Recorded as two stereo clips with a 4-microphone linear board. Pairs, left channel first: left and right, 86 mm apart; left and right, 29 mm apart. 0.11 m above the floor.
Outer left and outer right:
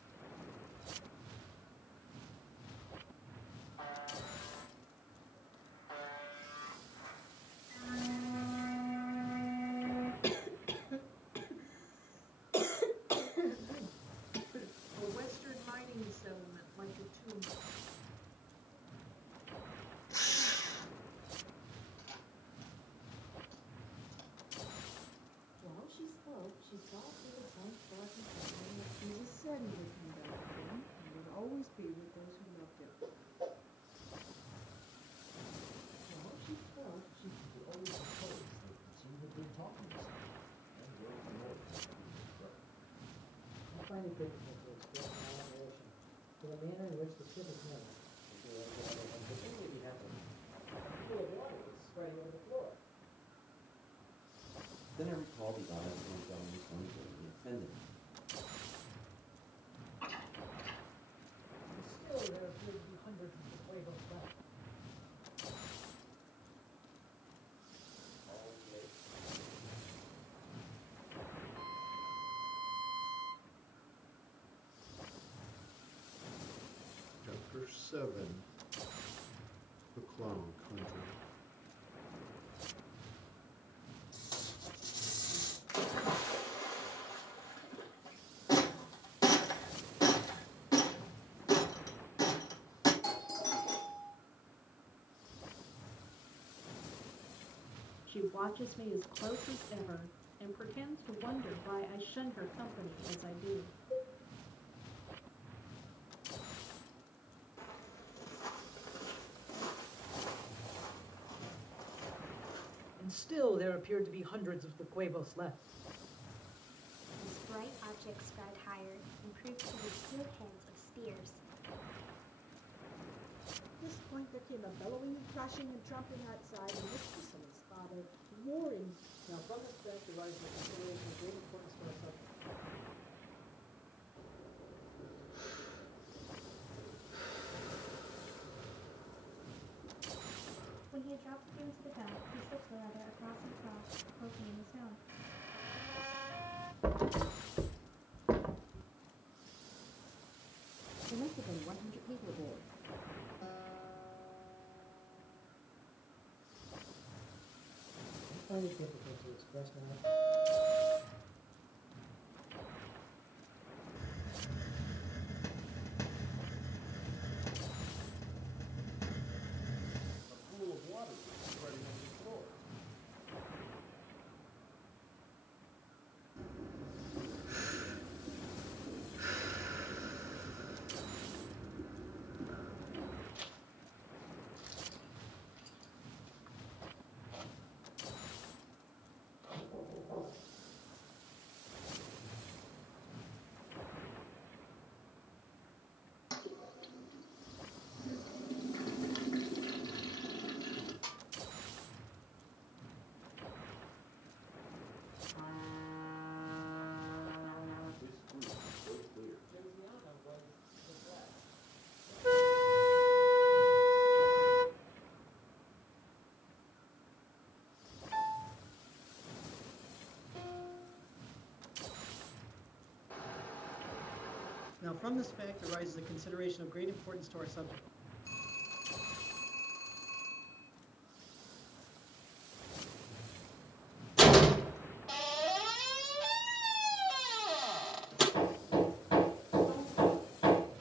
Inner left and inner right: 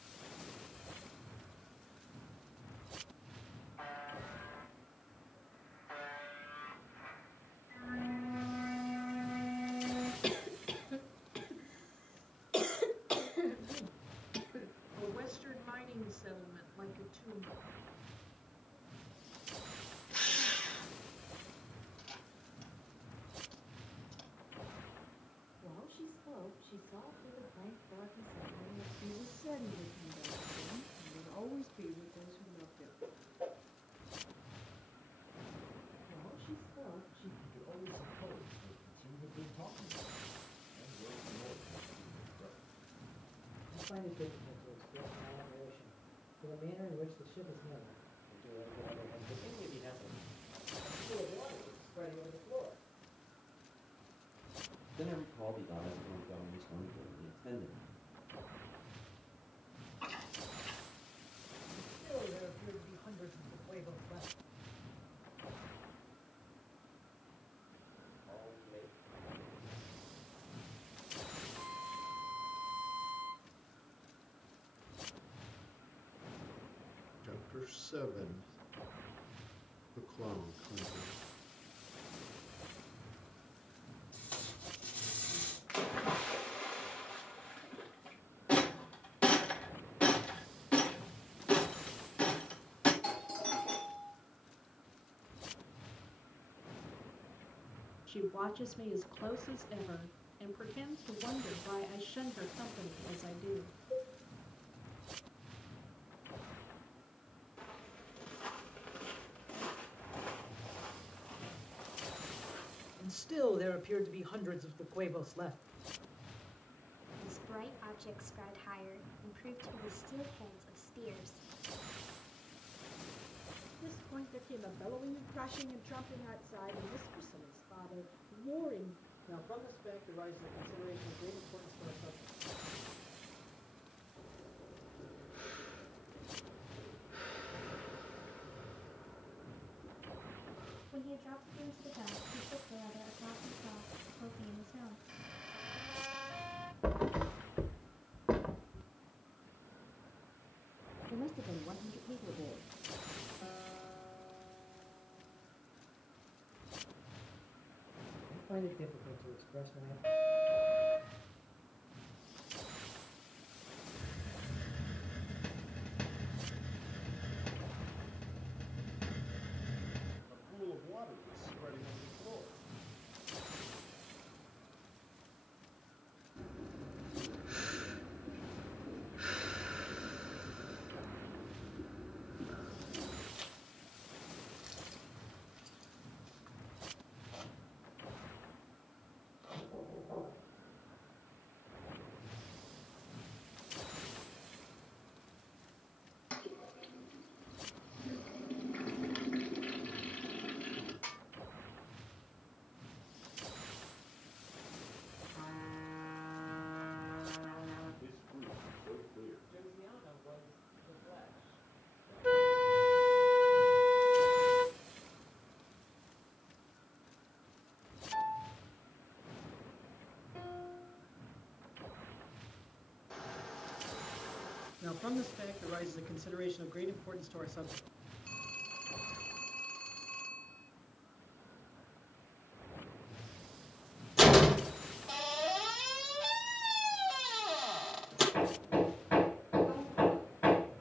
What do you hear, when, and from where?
3.8 s a buzzer: 60° left (ahead or behind), 5.5 m
7.7 s a flute: 20° left (ahead or behind), 4.5 m
10.2 s a cough: 30° left (ahead or behind), 1.5 m
15.0 s a woman speaking: 30° right (ahead or behind), 1.4 m
20.1 s a drill: 40° left (ahead or behind), 1.9 m
22.0 s a camera shutter: 25° left (ahead or behind), 4 m
25.6 s a woman speaking: 60° left (ahead or behind), 6 m
29.0 s a woman speaking: 30° left (ahead or behind), 1.8 m
33.0 s a whoosh: 55° right (ahead or behind), 0.7 m
36.1 s a woman speaking: 65° left (ahead or behind), 4.5 m
37.4 s a man speaking: 65° left (ahead or behind), 2.5 m
43.7 s a man speaking: 40° left (ahead or behind), 2.5 m
48.3 s a man speaking: 40° left (ahead or behind), 3 m
50.8 s a man speaking: 65° left (ahead or behind), 3.5 m
55.0 s a man speaking: 10° left (ahead or behind), 3 m
60.0 s chewing: 15° left (ahead or behind), 3 m
61.7 s a man speaking: 65° left (ahead or behind), 6.5 m
68.2 s a man speaking: 60° left (ahead or behind), 7.5 m
71.6 s a violin: 55° right (ahead or behind), 1.1 m
77.2 s a man speaking: 20° right (ahead or behind), 1.2 m
84.1 s tape being pulled: 55° left (ahead or behind), 4.5 m
85.7 s a splash: 40° left (ahead or behind), 3 m
88.5 s a rattle: 45° left (ahead or behind), 1.5 m
93.0 s a doorbell: 35° left (ahead or behind), 3.5 m
98.1 s a woman speaking: 20° left (ahead or behind), 1.2 m
103.9 s a cowbell: 40° left (ahead or behind), 5 m
107.6 s footsteps: 30° left (ahead or behind), 2 m; by 112.9 s 45° left (ahead or behind), 7 m
113.0 s a man speaking: 15° right (ahead or behind), 1.2 m
117.2 s a woman speaking: 20° right (ahead or behind), 1.5 m
123.8 s a woman speaking: 40° left (ahead or behind), 1.6 m
129.3 s a man speaking: 60° left (ahead or behind), 4 m
134.2 s breathing: 55° left (ahead or behind), 3 m
140.9 s a woman speaking: 10° right (ahead or behind), 3.5 m
145.1 s a squeak: 25° right (ahead or behind), 0.7 m
146.8 s a thud: 25° right (ahead or behind), 1.4 m
151.1 s a woman speaking: centre (ahead or behind), 1.1 m
153.4 s a guitar: 35° left (ahead or behind), 4 m
158.3 s a man speaking: 65° left (ahead or behind), 3.5 m
160.0 s an alarm: 55° left (ahead or behind), 3 m
163.9 s a hiss: 35° left (ahead or behind), 1.4 m
170.3 s a man speaking: 10° right (ahead or behind), 3.5 m
176.4 s breathing: 30° right (ahead or behind), 1.7 m
183.3 s a zipper: 20° right (ahead or behind), 2 m
189.5 s knocking: 70° left (ahead or behind), 3 m
196.3 s a toilet flushing: 50° left (ahead or behind), 1.6 m
201.0 s a snare drum: 75° left (ahead or behind), 7 m
205.3 s a trumpet: 70° left (ahead or behind), 7 m
208.0 s a man speaking: 50° left (ahead or behind), 4 m
209.5 s a woman speaking: 65° left (ahead or behind), 6.5 m
212.2 s a flute: 40° right (ahead or behind), 0.9 m
218.1 s a piano: 15° right (ahead or behind), 3 m
220.3 s a piano: 70° left (ahead or behind), 2.5 m
223.1 s crushing: 20° left (ahead or behind), 1.7 m
224.8 s a man speaking: centre (ahead or behind), 1.2 m
228.2 s a phone ringing: 35° left (ahead or behind), 1.6 m
234.2 s a door slam: centre (ahead or behind), 3 m
238.3 s hammering: 75° left (ahead or behind), 7.5 m